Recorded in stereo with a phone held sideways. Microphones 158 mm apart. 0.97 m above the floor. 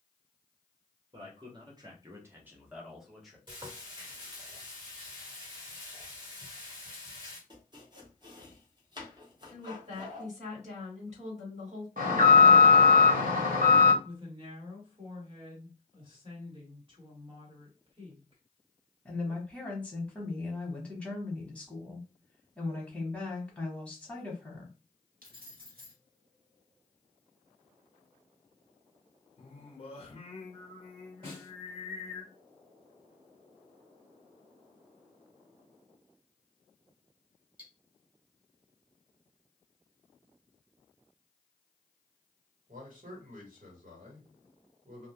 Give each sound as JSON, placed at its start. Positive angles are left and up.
{"t": 1.1, "sound": "a man speaking", "side_deg": -35, "distance_m": 0.8}
{"t": 3.5, "sound": "frying", "side_deg": -30, "distance_m": 1.4}
{"t": 7.5, "sound": "chopping", "side_deg": -30, "distance_m": 0.8}
{"t": 9.5, "sound": "a woman speaking", "side_deg": -50, "distance_m": 1.5}
{"t": 12.0, "sound": "an alarm", "side_deg": -65, "distance_m": 0.8}
{"t": 14.0, "sound": "a woman speaking", "side_deg": -35, "distance_m": 1.4}
{"t": 19.1, "sound": "a woman speaking", "side_deg": 10, "distance_m": 1.1}
{"t": 25.2, "sound": "keys jangling", "side_deg": -80, "distance_m": 1.2}
{"t": 29.4, "sound": "singing", "side_deg": 40, "distance_m": 0.7}
{"t": 31.2, "sound": "a snare drum", "side_deg": -30, "distance_m": 1.6}
{"t": 37.6, "sound": "cutlery clinking", "side_deg": -35, "distance_m": 1.4}
{"t": 42.7, "sound": "a man speaking", "side_deg": -65, "distance_m": 1.3}